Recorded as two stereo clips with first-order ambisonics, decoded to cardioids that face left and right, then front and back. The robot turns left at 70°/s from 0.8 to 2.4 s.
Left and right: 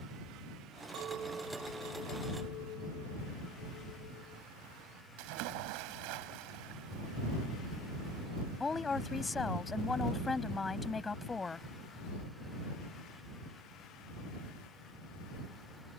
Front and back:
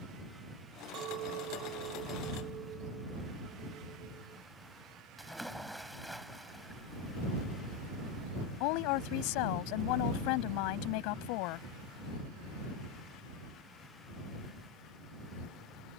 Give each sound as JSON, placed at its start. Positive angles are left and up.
{"t": 0.9, "sound": "a clink", "azimuth_deg": -135}
{"t": 5.2, "sound": "a splash", "azimuth_deg": -90}
{"t": 8.6, "sound": "a woman speaking", "azimuth_deg": 15}